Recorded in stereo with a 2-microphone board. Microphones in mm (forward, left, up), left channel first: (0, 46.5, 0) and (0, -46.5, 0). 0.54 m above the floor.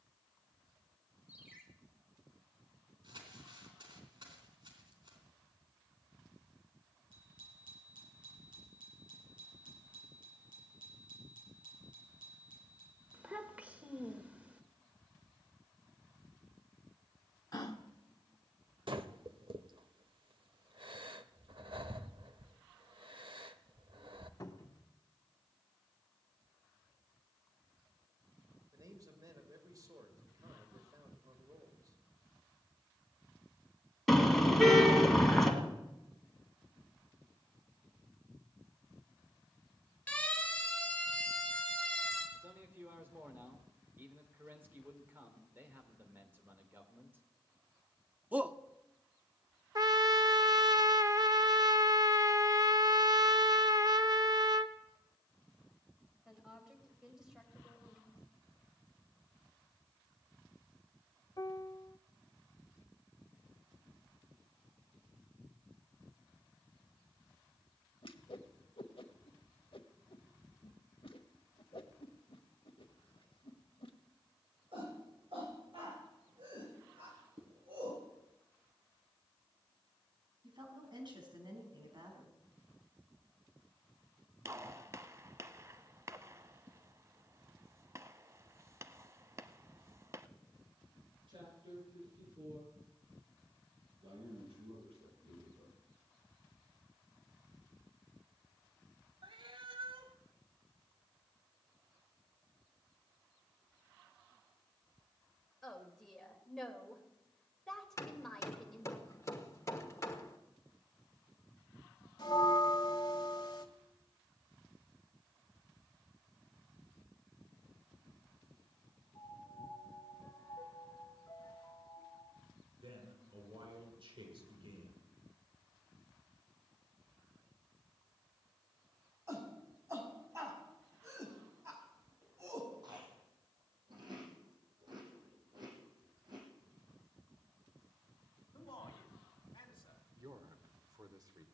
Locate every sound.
1.3 s a ringtone: 20° right (ahead or behind), 2.5 m
3.0 s crumpling: 65° right (ahead or behind), 4 m
7.1 s a bicycle bell: 65° right (ahead or behind), 9 m
13.1 s a child speaking: 15° right (ahead or behind), 1.4 m
17.5 s a gasp: 40° left (ahead or behind), 1.1 m
18.9 s breathing: 65° right (ahead or behind), 0.7 m
24.4 s a cupboard door: 40° left (ahead or behind), 1.1 m
28.7 s a man speaking: 40° right (ahead or behind), 2 m
34.1 s a car horn: centre (ahead or behind), 2.5 m
40.1 s a siren: 15° left (ahead or behind), 4 m; by 42.2 s 5° left (ahead or behind), 5 m
42.3 s a man speaking: 25° right (ahead or behind), 2 m
48.3 s a shout: 15° right (ahead or behind), 0.6 m
49.8 s a trumpet: 45° right (ahead or behind), 0.6 m
56.2 s a woman speaking: 10° right (ahead or behind), 2.5 m
61.4 s a piano: 45° left (ahead or behind), 0.6 m
68.0 s a whoosh: 75° left (ahead or behind), 1.1 m
74.7 s a shout: 75° right (ahead or behind), 8 m
77.4 s a zipper: 85° right, 2.5 m
80.4 s a woman speaking: 55° right (ahead or behind), 4.5 m
84.5 s a gunshot: 35° right (ahead or behind), 0.6 m
91.3 s a woman speaking: 70° right (ahead or behind), 8 m
94.0 s a man speaking: 80° right, 9.5 m
99.2 s a cat meowing: 65° right (ahead or behind), 0.7 m
105.6 s a woman speaking: 5° left (ahead or behind), 2.5 m
108.0 s hammering: 35° left (ahead or behind), 1.2 m
112.2 s a bell: 50° left (ahead or behind), 1.5 m
119.2 s a piano: 35° left (ahead or behind), 1.2 m
122.8 s a man speaking: 70° right (ahead or behind), 6 m
129.3 s a shout: 30° right (ahead or behind), 5 m
132.8 s chewing: 55° right (ahead or behind), 4.5 m
138.5 s a man speaking: 60° left (ahead or behind), 1.7 m
140.2 s a man speaking: 45° right (ahead or behind), 1.5 m